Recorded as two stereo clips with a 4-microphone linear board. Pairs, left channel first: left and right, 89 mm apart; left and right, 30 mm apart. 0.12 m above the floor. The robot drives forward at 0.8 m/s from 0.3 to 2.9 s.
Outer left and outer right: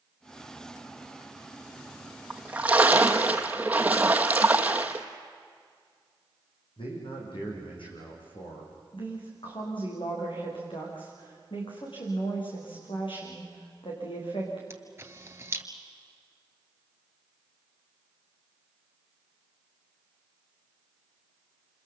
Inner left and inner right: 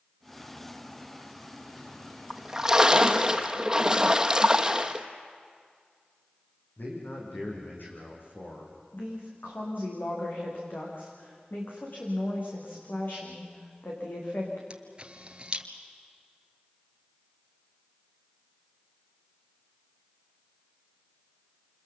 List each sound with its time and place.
2.3 s a splash: 10° right (ahead or behind), 1.8 m; by 5.0 s 15° right (ahead or behind), 1.4 m
6.8 s a man speaking: 75° left (ahead or behind), 8 m
8.9 s a woman speaking: 70° left (ahead or behind), 8 m
14.7 s a camera shutter: 30° right (ahead or behind), 1.6 m